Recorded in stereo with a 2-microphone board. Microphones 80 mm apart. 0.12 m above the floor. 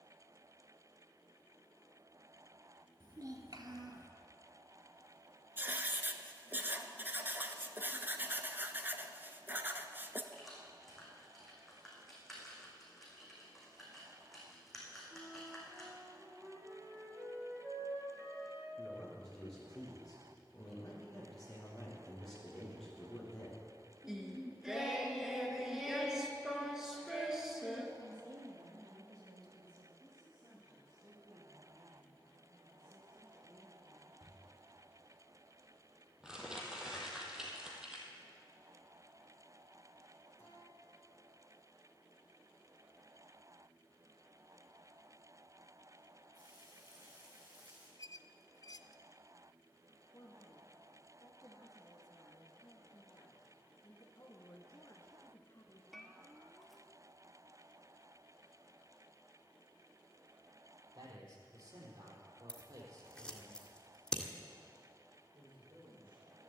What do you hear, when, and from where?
3.0 s a child speaking: 40° right (ahead or behind), 1.4 m; by 4.1 s 65° right (ahead or behind), 2.5 m
5.6 s writing: 25° right (ahead or behind), 0.9 m
10.3 s keys jangling: 5° left (ahead or behind), 4.5 m
15.1 s a flute: 5° right (ahead or behind), 6 m
18.8 s a man speaking: 10° left (ahead or behind), 4 m
24.0 s singing: 5° right (ahead or behind), 1.9 m
28.0 s a woman speaking: 65° right (ahead or behind), 4.5 m
30.0 s a woman speaking: 30° right (ahead or behind), 4.5 m
34.2 s crumpling: 10° right (ahead or behind), 2.5 m
40.4 s a guitar: 25° left (ahead or behind), 5 m
46.4 s frying: 50° right (ahead or behind), 7 m
48.0 s a squeak: 50° left (ahead or behind), 0.6 m
50.1 s a woman speaking: 35° left (ahead or behind), 3.5 m
54.1 s a woman speaking: 30° left (ahead or behind), 1.5 m
55.9 s a bell: centre (ahead or behind), 1.1 m
60.9 s a man speaking: 55° right (ahead or behind), 4 m
62.5 s scissors: 10° left (ahead or behind), 1.7 m
65.3 s a man speaking: 80° right, 6 m